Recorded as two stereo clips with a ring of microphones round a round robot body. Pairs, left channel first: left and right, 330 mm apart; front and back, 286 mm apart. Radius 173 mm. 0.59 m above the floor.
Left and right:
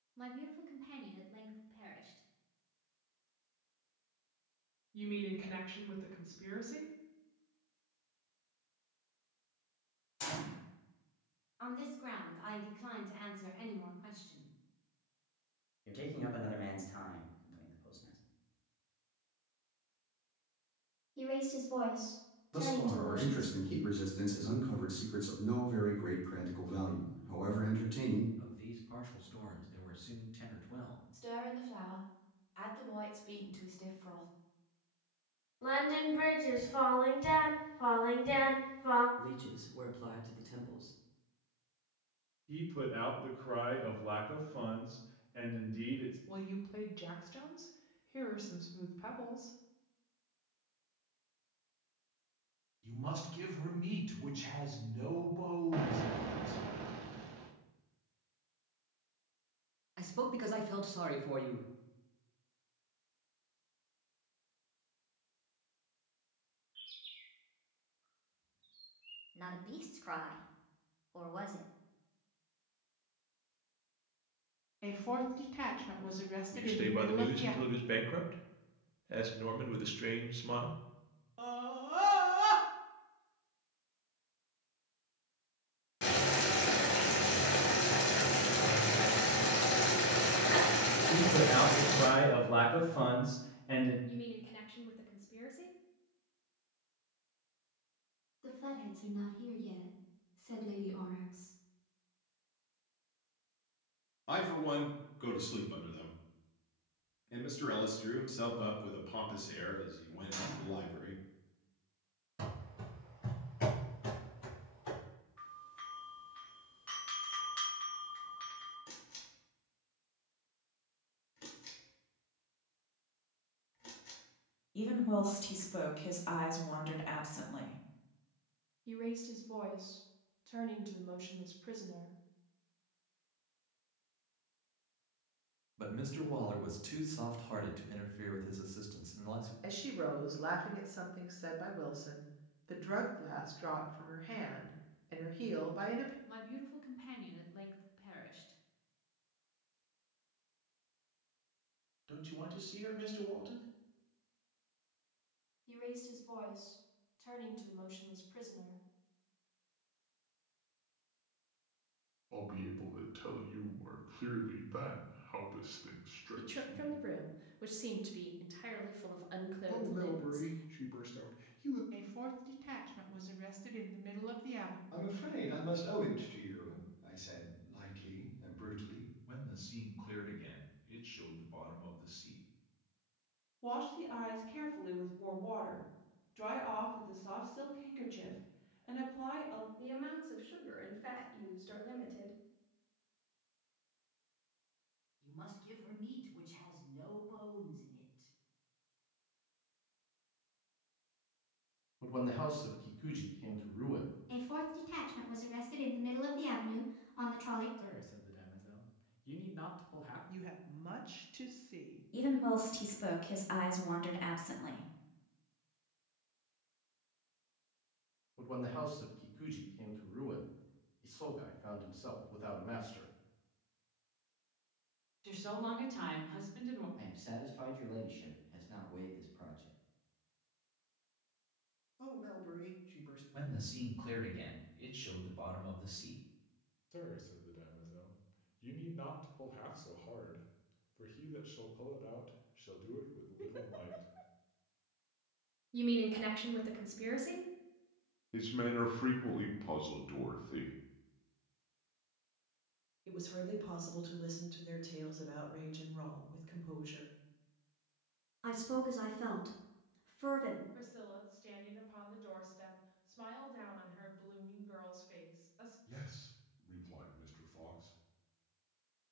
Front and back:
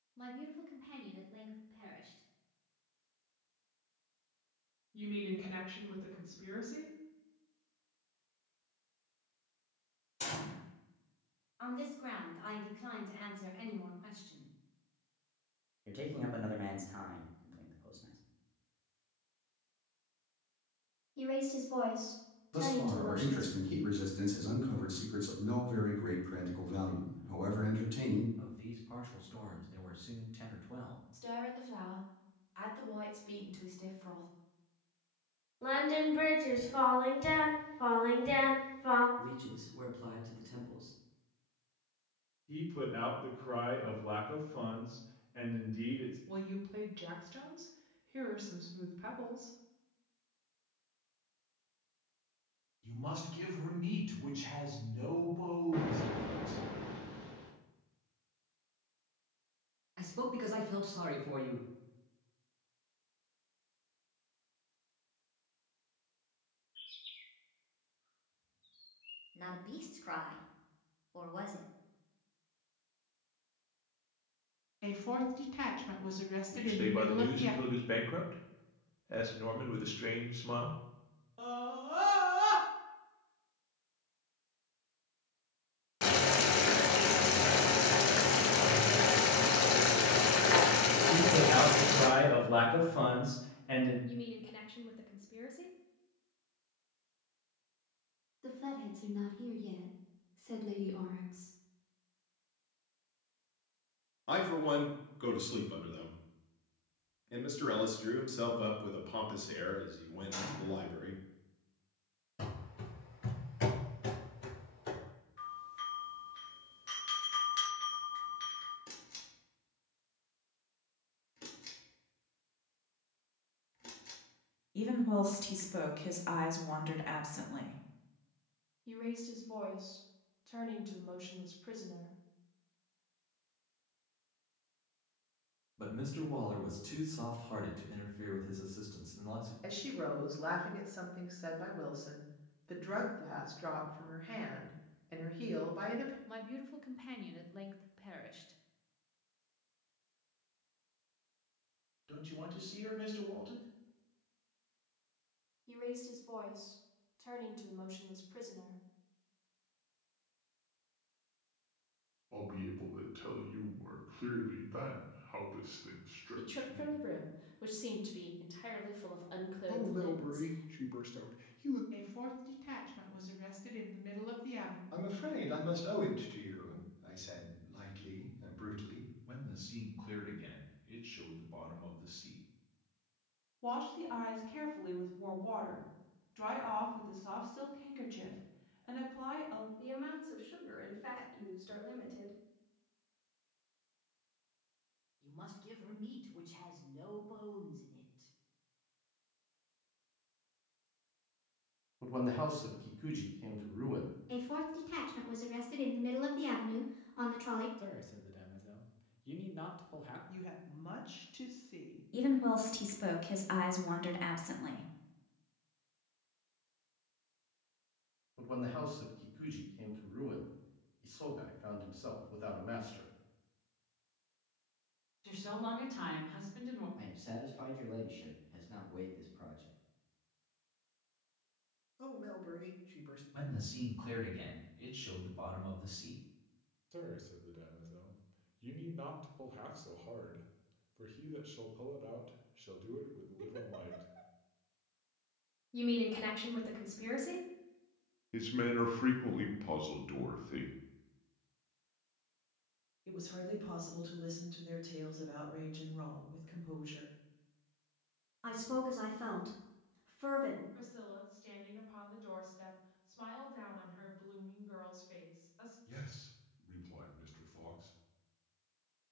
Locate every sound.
0.2 s a woman speaking: straight ahead, 1.0 m; by 2.3 s 155° right, 1.6 m
4.9 s a woman speaking: 65° right, 1.2 m
10.2 s a gunshot: 70° left, 1.0 m
11.6 s a woman speaking: 30° left, 2 m
15.9 s a man speaking: 105° left, 1.2 m
21.2 s a woman speaking: straight ahead, 1.8 m
22.5 s a man speaking: straight ahead, 1.7 m
28.4 s a man speaking: 75° left, 1.5 m
31.1 s a woman speaking: 20° left, 2 m
35.6 s singing: 70° left, 2 m
39.2 s a man speaking: 140° right, 1.3 m
42.5 s a man speaking: 40° right, 1.8 m
46.3 s a woman speaking: 165° left, 0.8 m
52.8 s a man speaking: 40° right, 1.9 m
55.7 s an explosion: 85° right, 0.8 m
60.0 s a man speaking: 135° right, 0.9 m
66.8 s a bird: 70° right, 2 m
69.3 s a woman speaking: 5° right, 1.0 m
74.8 s a woman speaking: 5° left, 1.0 m
76.5 s a man speaking: 70° right, 0.7 m
81.4 s a scream: 135° right, 1.2 m
86.0 s boiling: 35° left, 0.7 m
91.1 s a man speaking: 15° left, 1.4 m
94.0 s a woman speaking: 45° left, 0.6 m
98.4 s a woman speaking: 45° left, 1.9 m
104.3 s a man speaking: 35° left, 1.2 m
110.3 s a gunshot: 50° right, 1.6 m
112.4 s running footsteps: 55° right, 0.6 m; by 115.0 s 55° left, 1.4 m
115.4 s a doorbell: 5° left, 1.6 m
118.9 s a camera shutter: 60° left, 1.3 m
124.8 s a woman speaking: 30° left, 1.0 m
128.9 s a woman speaking: 90° right, 0.8 m
135.8 s a man speaking: 80° right, 1.0 m
139.6 s a woman speaking: 85° right, 1.1 m
146.3 s a woman speaking: 90° left, 0.8 m
152.1 s a man speaking: 90° right, 1.5 m
155.7 s a woman speaking: 80° left, 1.6 m
162.3 s a man speaking: 100° right, 1.0 m
166.4 s a woman speaking: 60° right, 0.9 m
169.7 s a man speaking: 45° left, 0.9 m
171.9 s a woman speaking: 45° right, 0.8 m
174.9 s a man speaking: 30° left, 1.9 m
179.3 s a man speaking: 65° left, 1.7 m
183.6 s a woman speaking: 20° left, 1.5 m
189.8 s a woman speaking: 35° right, 2 m
195.2 s a man speaking: 50° left, 1.7 m
202.0 s a man speaking: 80° left, 1.5 m
204.3 s a woman speaking: 55° left, 1.9 m
207.8 s a man speaking: 65° left, 1.0 m
210.3 s a woman speaking: 50° right, 0.6 m
212.1 s a woman speaking: 40° left, 0.9 m
218.4 s a man speaking: 30° left, 2 m
225.2 s a woman speaking: 50° right, 2.0 m
227.0 s a man speaking: 80° right, 1.9 m
232.0 s a man speaking: 25° left, 1.7 m
233.3 s a man speaking: 15° right, 1.9 m
236.9 s a man speaking: 135° left, 0.8 m
243.4 s a giggle: 175° right, 0.5 m
245.7 s a woman speaking: 70° right, 1.0 m
248.3 s a man speaking: 30° left, 0.6 m
253.1 s a woman speaking: 60° right, 1.6 m
258.4 s a woman speaking: 105° right, 1.1 m
260.7 s a woman speaking: 30° right, 2.0 m
265.9 s a man speaking: 15° left, 1.4 m